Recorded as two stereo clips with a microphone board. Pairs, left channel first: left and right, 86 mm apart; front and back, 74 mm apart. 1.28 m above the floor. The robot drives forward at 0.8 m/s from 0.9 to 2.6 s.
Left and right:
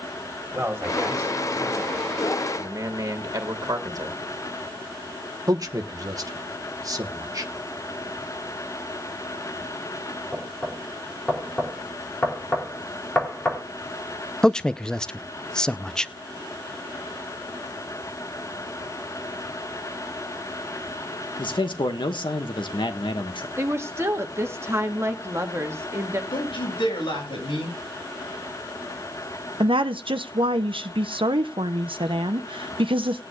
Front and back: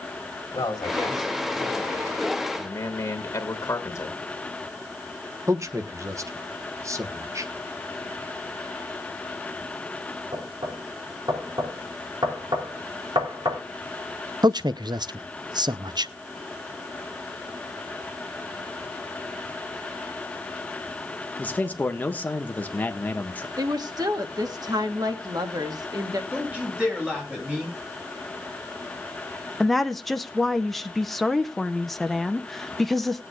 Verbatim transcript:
Well, I was like, a man named Edward Carpenter. Coachmaker just so much. Coachmaker zest so much. The Sphinx bore no signs of his mad madam. They were still at this time like lovers in the... Don't you dare laugh at me. And that is just why you should be sorry for me, said Anne, because the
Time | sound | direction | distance
0.5 | a man speaking | 25° right | 3 m
5.5 | a man speaking | 135° right | 1.3 m
10.3 | knocking | 160° left | 3 m
14.4 | a man speaking | 170° left | 0.6 m
21.4 | a man speaking | 65° left | 1.4 m
23.6 | a woman speaking | 150° right | 1.8 m
26.3 | a man speaking | 105° left | 7.5 m
29.6 | a woman speaking | 90° right | 0.7 m